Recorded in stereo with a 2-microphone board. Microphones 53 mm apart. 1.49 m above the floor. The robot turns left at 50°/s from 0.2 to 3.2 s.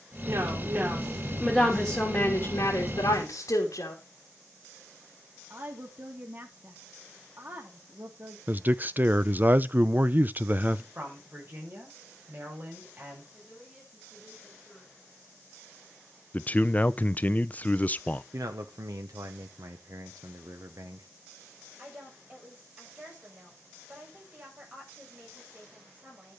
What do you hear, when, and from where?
0.3 s a woman speaking: 135° right, 3 m; by 4.0 s 80° left, 3 m
5.5 s a woman speaking: 45° right (ahead or behind), 1.9 m
8.5 s a man speaking: 35° right (ahead or behind), 0.6 m
10.9 s a woman speaking: 35° right (ahead or behind), 6 m
13.3 s a woman speaking: 25° right (ahead or behind), 7 m
16.3 s a man speaking: 30° left (ahead or behind), 0.5 m
18.3 s a man speaking: 85° right, 1.0 m
21.8 s a woman speaking: 30° right (ahead or behind), 7 m